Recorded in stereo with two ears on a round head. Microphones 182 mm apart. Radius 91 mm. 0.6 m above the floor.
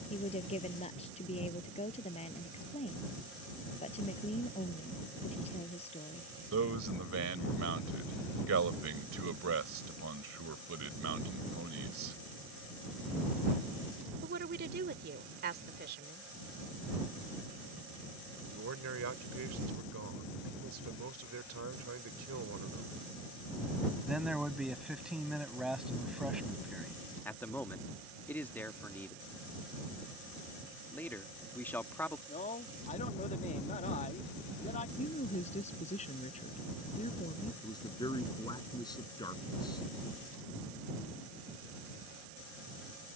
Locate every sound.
0.1 s a woman speaking: 30° left (ahead or behind)
6.5 s a man speaking: 65° right (ahead or behind)
14.2 s a woman speaking: 45° right (ahead or behind)
18.5 s a man speaking: 70° right (ahead or behind)
24.1 s a man speaking: 5° right (ahead or behind)
27.2 s a man speaking: 10° left (ahead or behind)
32.3 s a man speaking: 30° left (ahead or behind)
35.0 s a woman speaking: 30° left (ahead or behind)
37.6 s a man speaking: 20° left (ahead or behind)